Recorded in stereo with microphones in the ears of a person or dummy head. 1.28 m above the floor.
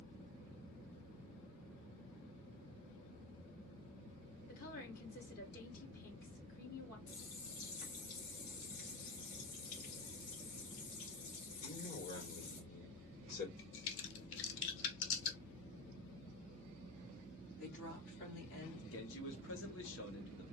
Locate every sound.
4.5 s a woman speaking: 45° left (ahead or behind), 2.5 m
7.1 s a running tap: 55° left (ahead or behind), 2.5 m
11.6 s a man speaking: 50° left (ahead or behind), 3 m
13.6 s a crack: 65° left (ahead or behind), 1.6 m
17.6 s a woman speaking: 55° left (ahead or behind), 2.5 m
18.9 s a man speaking: 65° left (ahead or behind), 1.2 m